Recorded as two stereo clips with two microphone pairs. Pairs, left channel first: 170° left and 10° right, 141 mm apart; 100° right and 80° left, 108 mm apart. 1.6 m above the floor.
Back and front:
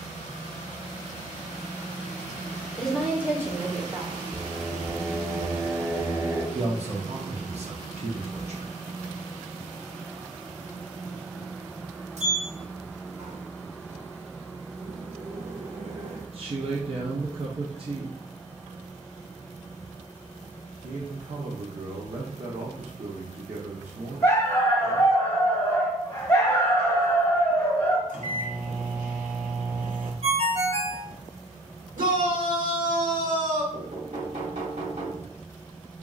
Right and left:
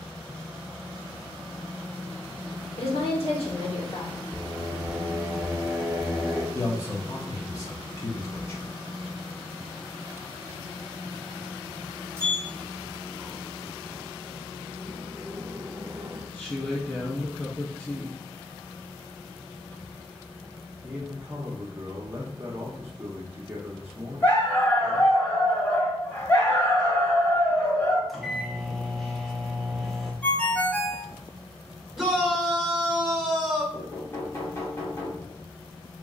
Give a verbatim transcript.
It is my intention to get back. He also offered himself to the torture. She laid down a cup of tea. He and the Tolliver girl left that office building together this morning.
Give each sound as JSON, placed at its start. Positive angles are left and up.
{"t": 2.8, "sound": "a woman speaking", "azimuth_deg": -105, "distance_m": 1.2}
{"t": 4.3, "sound": "singing", "azimuth_deg": 30, "distance_m": 1.1}
{"t": 6.5, "sound": "a man speaking", "azimuth_deg": -45, "distance_m": 1.1}
{"t": 12.2, "sound": "a sliding door", "azimuth_deg": 20, "distance_m": 0.8}
{"t": 16.3, "sound": "a woman speaking", "azimuth_deg": -25, "distance_m": 0.6}
{"t": 20.8, "sound": "a man speaking", "azimuth_deg": 20, "distance_m": 0.8}
{"t": 24.2, "sound": "a dog barking", "azimuth_deg": -140, "distance_m": 1.3}
{"t": 28.1, "sound": "a microwave", "azimuth_deg": -10, "distance_m": 0.9}
{"t": 30.2, "sound": "a ringtone", "azimuth_deg": -25, "distance_m": 0.7}
{"t": 32.0, "sound": "a shout", "azimuth_deg": -5, "distance_m": 2.0}
{"t": 33.7, "sound": "knocking", "azimuth_deg": -35, "distance_m": 1.9}